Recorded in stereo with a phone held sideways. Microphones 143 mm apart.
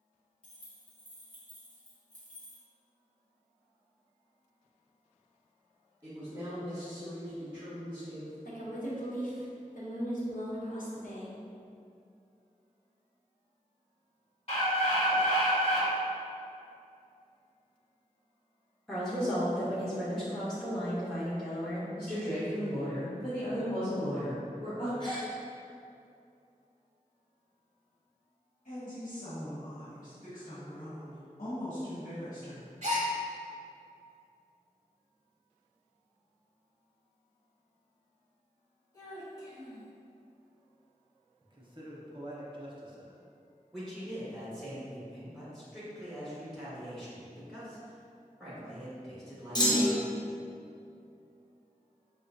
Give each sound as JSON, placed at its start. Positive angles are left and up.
{"t": 0.4, "sound": "keys jangling", "side_deg": 5, "distance_m": 1.4}
{"t": 6.0, "sound": "a man speaking", "side_deg": -15, "distance_m": 1.6}
{"t": 8.4, "sound": "a woman speaking", "side_deg": 65, "distance_m": 0.9}
{"t": 14.5, "sound": "a scream", "side_deg": 45, "distance_m": 1.7}
{"t": 18.9, "sound": "a woman speaking", "side_deg": 5, "distance_m": 1.2}
{"t": 22.0, "sound": "a woman speaking", "side_deg": 40, "distance_m": 1.3}
{"t": 25.0, "sound": "a gasp", "side_deg": 35, "distance_m": 0.8}
{"t": 28.6, "sound": "a woman speaking", "side_deg": 60, "distance_m": 1.3}
{"t": 32.8, "sound": "a gasp", "side_deg": -50, "distance_m": 0.8}
{"t": 38.9, "sound": "a child speaking", "side_deg": 25, "distance_m": 1.2}
{"t": 41.4, "sound": "a man speaking", "side_deg": -35, "distance_m": 0.6}
{"t": 43.7, "sound": "a man speaking", "side_deg": 0, "distance_m": 1.3}
{"t": 49.5, "sound": "a clunk", "side_deg": 30, "distance_m": 0.6}